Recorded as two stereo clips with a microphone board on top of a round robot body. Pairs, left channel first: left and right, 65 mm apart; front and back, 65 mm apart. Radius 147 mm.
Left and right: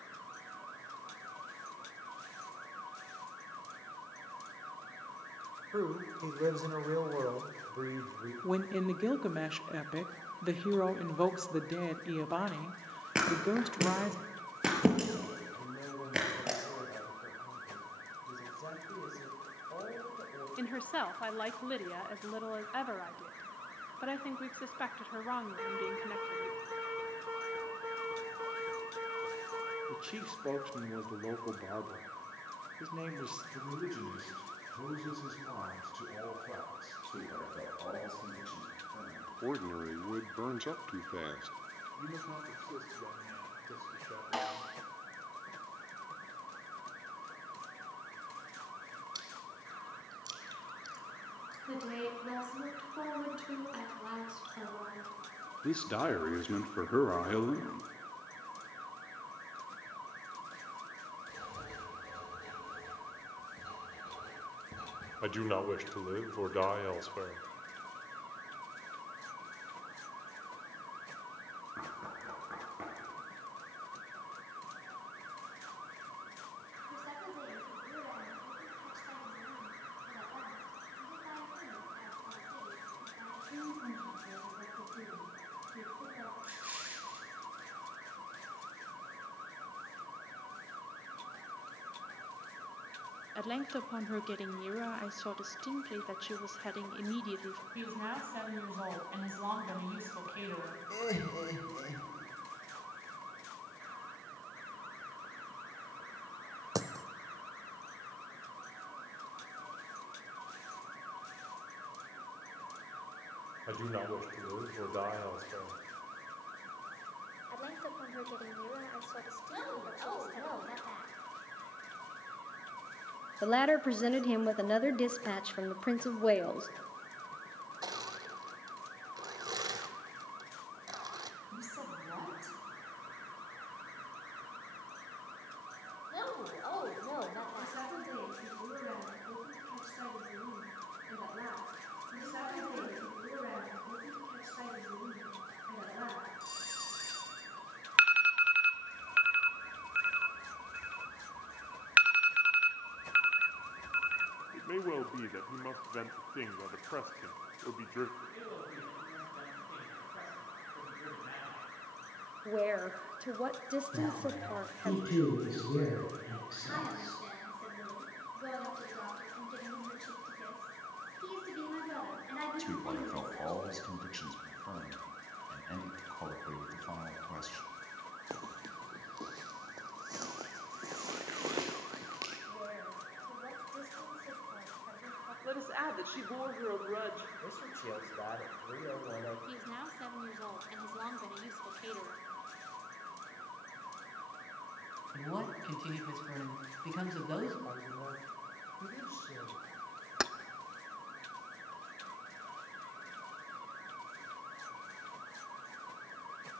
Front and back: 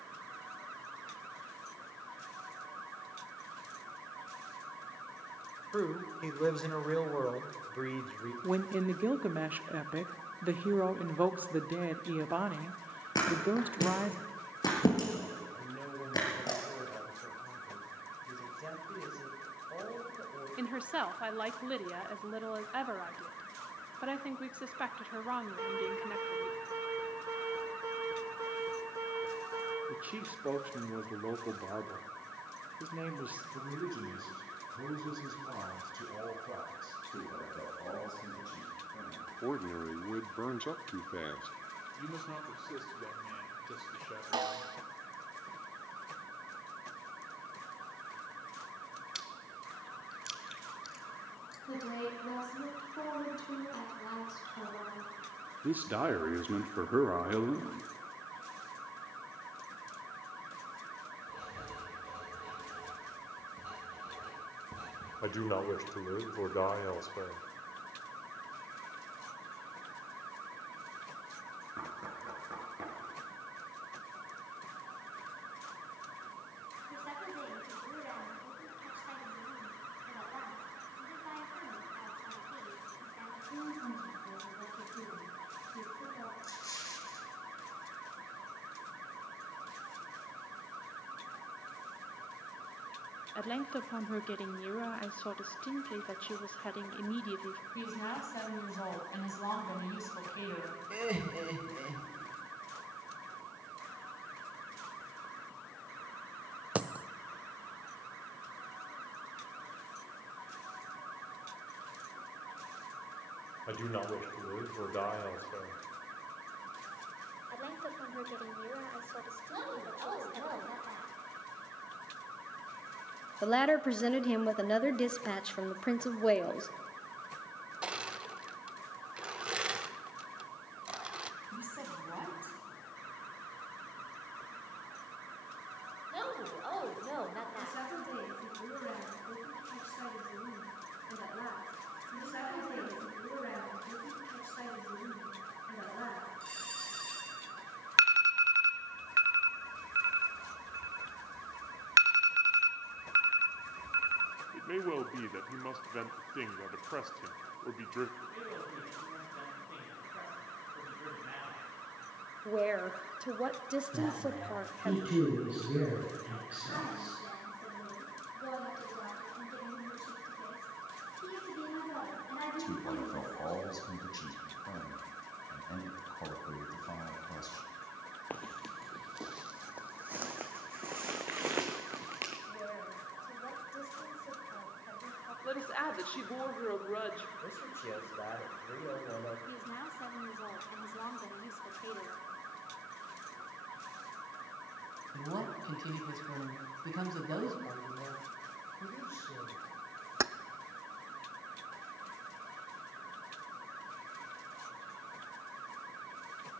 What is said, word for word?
True, he lives in a real world, breathes real. When in the Gilgamesh epic, the hero invokes the dead Eabani, the ghost rides. And no woman can say that of her husband. It is exactly as if all the orphans. In herself, I like Lydia as little as ever I did, but I think we've suspected her wrongly in being connected with. The chief spokesman was the local barber. His name was. The religionist closes his mind to all facts. Too bad that all's gonna keep turning. Ordinary wood burns up too fast. You must not persist, young man, hissed the chaperone. The day it was looked forward to at last arrived. This diary is meant for her eye alone. I do not wish to live or die elsewhere. At length upon her getting nearer, I saw distinctly that she was heading immediately for. He is now seven years old and has long been a useful caterer. I do not wish to live or die elsewhere. At length upon her getting nearer, I saw distinctly no, that she oh, was heading no, not that. The latter presented him with another dispatch from the Prince of Wales. You said what? No, oh, no, not that. For several days he flew around, hoping to catch sight of Zeluna, and at last, for several days he flew around, hoping to catch sight of Zeluna, and at last. It may well be that he must vent the thing that oppressed him, or be driven. It may well be that he must vent the thing that oppressed him, or be driven mad. Where, to what distance apart had he too is very anxious. I understand, said Lily, going up to the doctor and giving him her cheek to kiss. He used to be my brother, and I've been Too bad I felt all his convictions confirmed, and ended the colloquy with the final question. Where, to what distance apart had her heart? Let us add that she bore her a grudge. Mister Teal's died at three oh one a m He is now seven years old and has long been a useful caterer. And what, continued his friend, becomes of those arguments? It is so.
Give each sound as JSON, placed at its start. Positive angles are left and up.
{"t": 5.7, "sound": "a man speaking", "azimuth_deg": -80, "distance_m": 1.9}
{"t": 8.4, "sound": "a woman speaking", "azimuth_deg": -165, "distance_m": 1.1}
{"t": 13.2, "sound": "a thud", "azimuth_deg": -15, "distance_m": 5.0}
{"t": 15.5, "sound": "a woman speaking", "azimuth_deg": 100, "distance_m": 2.5}
{"t": 20.6, "sound": "a woman speaking", "azimuth_deg": 130, "distance_m": 1.0}
{"t": 25.6, "sound": "an alarm", "azimuth_deg": -150, "distance_m": 9.0}
{"t": 29.9, "sound": "a man speaking", "azimuth_deg": -150, "distance_m": 1.6}
{"t": 33.5, "sound": "a man speaking", "azimuth_deg": 180, "distance_m": 5.0}
{"t": 37.1, "sound": "a man speaking", "azimuth_deg": 10, "distance_m": 8.0}
{"t": 39.4, "sound": "a man speaking", "azimuth_deg": -30, "distance_m": 0.9}
{"t": 42.0, "sound": "a man speaking", "azimuth_deg": -100, "distance_m": 2.0}
{"t": 44.3, "sound": "a snare drum", "azimuth_deg": 180, "distance_m": 0.5}
{"t": 49.1, "sound": "chewing", "azimuth_deg": -100, "distance_m": 1.7}
{"t": 51.7, "sound": "a woman speaking", "azimuth_deg": -15, "distance_m": 5.0}
{"t": 55.6, "sound": "a man speaking", "azimuth_deg": 145, "distance_m": 1.1}
{"t": 61.3, "sound": "writing", "azimuth_deg": 115, "distance_m": 6.5}
{"t": 65.2, "sound": "a man speaking", "azimuth_deg": 0, "distance_m": 1.5}
{"t": 71.8, "sound": "knocking", "azimuth_deg": -145, "distance_m": 6.0}
{"t": 76.9, "sound": "a woman speaking", "azimuth_deg": -115, "distance_m": 4.5}
{"t": 83.5, "sound": "a woman speaking", "azimuth_deg": -35, "distance_m": 6.0}
{"t": 86.4, "sound": "an explosion", "azimuth_deg": -25, "distance_m": 3.0}
{"t": 93.3, "sound": "a woman speaking", "azimuth_deg": 5, "distance_m": 1.0}
{"t": 97.8, "sound": "a woman speaking", "azimuth_deg": -35, "distance_m": 3.5}
{"t": 100.9, "sound": "laughter", "azimuth_deg": 110, "distance_m": 3.0}
{"t": 106.8, "sound": "a dropped coin", "azimuth_deg": -115, "distance_m": 0.8}
{"t": 113.7, "sound": "a man speaking", "azimuth_deg": -55, "distance_m": 2.0}
{"t": 117.5, "sound": "a woman speaking", "azimuth_deg": 130, "distance_m": 1.8}
{"t": 119.5, "sound": "a woman speaking", "azimuth_deg": 170, "distance_m": 2.5}
{"t": 123.4, "sound": "a woman speaking", "azimuth_deg": 50, "distance_m": 0.9}
{"t": 127.8, "sound": "crushing", "azimuth_deg": -105, "distance_m": 0.9}
{"t": 131.5, "sound": "a woman speaking", "azimuth_deg": -120, "distance_m": 3.5}
{"t": 136.1, "sound": "a woman speaking", "azimuth_deg": 95, "distance_m": 2.5}
{"t": 137.6, "sound": "a woman speaking", "azimuth_deg": -50, "distance_m": 6.0}
{"t": 142.2, "sound": "a woman speaking", "azimuth_deg": -50, "distance_m": 8.5}
{"t": 146.4, "sound": "a bell", "azimuth_deg": 75, "distance_m": 3.0}
{"t": 148.0, "sound": "an alarm", "azimuth_deg": -155, "distance_m": 1.0}
{"t": 154.5, "sound": "a man speaking", "azimuth_deg": 105, "distance_m": 0.9}
{"t": 158.2, "sound": "a man speaking", "azimuth_deg": 125, "distance_m": 7.5}
{"t": 162.4, "sound": "a woman speaking", "azimuth_deg": -130, "distance_m": 1.4}
{"t": 163.9, "sound": "a man speaking", "azimuth_deg": 110, "distance_m": 5.5}
{"t": 166.6, "sound": "a woman speaking", "azimuth_deg": 10, "distance_m": 7.0}
{"t": 172.6, "sound": "a man speaking", "azimuth_deg": 5, "distance_m": 3.0}
{"t": 178.3, "sound": "footsteps", "azimuth_deg": -60, "distance_m": 0.5}
{"t": 182.5, "sound": "a woman speaking", "azimuth_deg": -45, "distance_m": 3.5}
{"t": 185.4, "sound": "a woman speaking", "azimuth_deg": -55, "distance_m": 1.8}
{"t": 187.4, "sound": "a man speaking", "azimuth_deg": 45, "distance_m": 2.5}
{"t": 189.5, "sound": "a woman speaking", "azimuth_deg": -20, "distance_m": 1.9}
{"t": 195.1, "sound": "a man speaking", "azimuth_deg": -175, "distance_m": 3.0}
{"t": 197.7, "sound": "a man speaking", "azimuth_deg": 45, "distance_m": 3.0}
{"t": 200.2, "sound": "keys jangling", "azimuth_deg": -165, "distance_m": 0.6}